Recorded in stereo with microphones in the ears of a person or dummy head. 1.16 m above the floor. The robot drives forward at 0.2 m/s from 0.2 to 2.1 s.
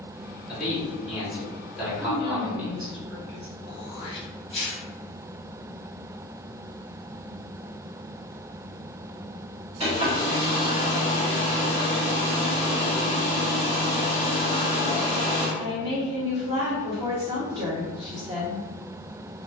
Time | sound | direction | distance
0.5 | a man speaking | 5° right (ahead or behind) | 0.7 m
2.0 | a woman speaking | 70° right (ahead or behind) | 1.5 m
3.7 | throat clearing | 35° left (ahead or behind) | 1.0 m
9.8 | a hair dryer | 30° right (ahead or behind) | 1.1 m
15.6 | a woman speaking | 25° right (ahead or behind) | 1.2 m